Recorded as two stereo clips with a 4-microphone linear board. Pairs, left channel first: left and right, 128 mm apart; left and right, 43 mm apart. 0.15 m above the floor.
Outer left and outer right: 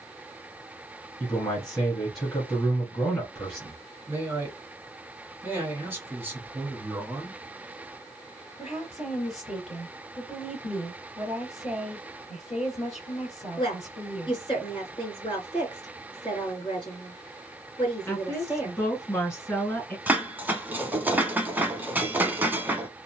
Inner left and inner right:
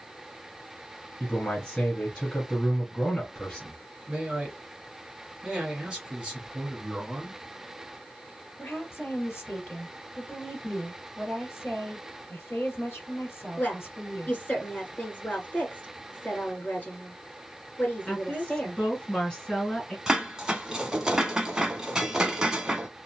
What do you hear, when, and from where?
1.2 s a man speaking: 30° left (ahead or behind), 2 m
4.1 s a man speaking: 15° right (ahead or behind), 1.7 m
8.6 s a woman speaking: 55° left (ahead or behind), 3 m
13.6 s a woman speaking: 40° left (ahead or behind), 2.5 m
18.1 s a woman speaking: 20° left (ahead or behind), 2 m
20.1 s dishes clattering: 15° right (ahead or behind), 0.8 m